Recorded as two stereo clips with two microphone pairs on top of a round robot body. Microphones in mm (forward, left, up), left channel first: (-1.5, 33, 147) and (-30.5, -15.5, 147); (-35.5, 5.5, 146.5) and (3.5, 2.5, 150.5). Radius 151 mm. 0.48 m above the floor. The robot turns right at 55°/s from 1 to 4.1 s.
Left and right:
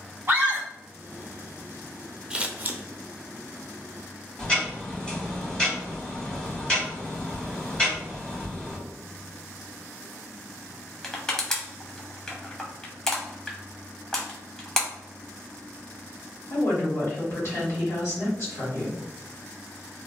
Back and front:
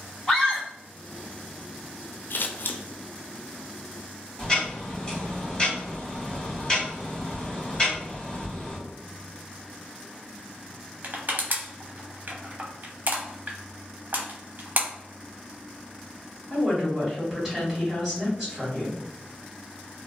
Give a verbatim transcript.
I wonder what he'll pretend he has next from you.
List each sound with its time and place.
0.3 s a scream: 110° right, 1.3 m
2.3 s scissors: 165° left, 0.6 m; by 2.8 s 165° right, 0.6 m
4.4 s ticking: 125° left, 1.7 m
11.0 s crushing: 15° right, 1.0 m
16.5 s a woman speaking: 85° left, 1.9 m